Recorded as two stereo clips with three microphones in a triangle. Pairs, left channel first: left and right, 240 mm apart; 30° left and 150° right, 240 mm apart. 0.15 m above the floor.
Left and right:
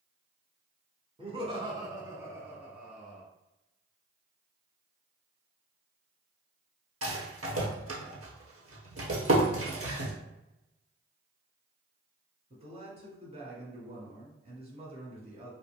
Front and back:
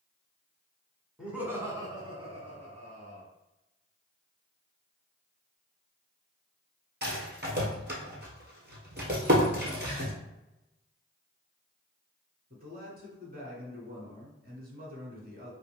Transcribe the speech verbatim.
But the lad took the bag under one arm and his mother under the other.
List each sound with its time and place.
1.2 s laughter: 65° right, 1.1 m; by 3.2 s straight behind, 1.3 m
7.0 s a rattle: 105° right, 1.2 m
12.5 s a man speaking: 140° right, 1.5 m